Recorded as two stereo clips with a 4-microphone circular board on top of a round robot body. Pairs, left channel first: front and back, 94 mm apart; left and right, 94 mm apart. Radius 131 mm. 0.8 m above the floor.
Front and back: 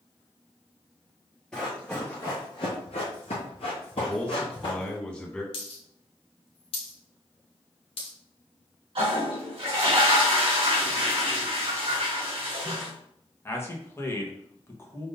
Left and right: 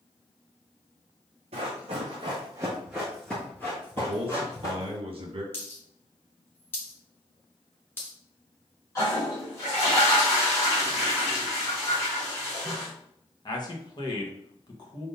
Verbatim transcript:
Wolf I was a very as he played, the cool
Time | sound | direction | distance
1.5 | running footsteps | 85° right | 1.1 m
4.0 | a man speaking | 80° right | 1.7 m
5.5 | a dropped coin | 25° left | 1.3 m
8.9 | a toilet flushing | 150° left | 2.5 m
13.4 | a man speaking | 60° left | 1.5 m